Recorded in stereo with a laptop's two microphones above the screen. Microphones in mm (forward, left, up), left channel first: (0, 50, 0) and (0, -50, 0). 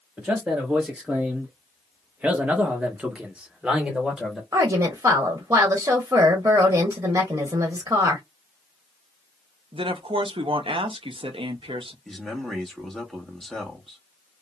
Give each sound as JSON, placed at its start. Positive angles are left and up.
{"t": 0.2, "sound": "a man speaking", "side_deg": -15, "distance_m": 1.7}
{"t": 4.5, "sound": "a woman speaking", "side_deg": -35, "distance_m": 0.8}
{"t": 9.7, "sound": "a woman speaking", "side_deg": -65, "distance_m": 0.7}
{"t": 12.1, "sound": "a man speaking", "side_deg": 0, "distance_m": 1.5}